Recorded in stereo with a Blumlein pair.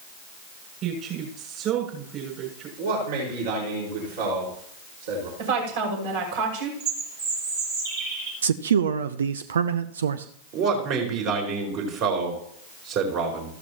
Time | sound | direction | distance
0.8 | a woman speaking | 35° right | 6.5 m
2.8 | a man speaking | 55° right | 5 m
5.4 | a woman speaking | 55° right | 6 m
6.8 | a bird | 70° right | 8 m
8.4 | a man speaking | 65° right | 0.5 m
10.5 | a man speaking | 40° right | 4.5 m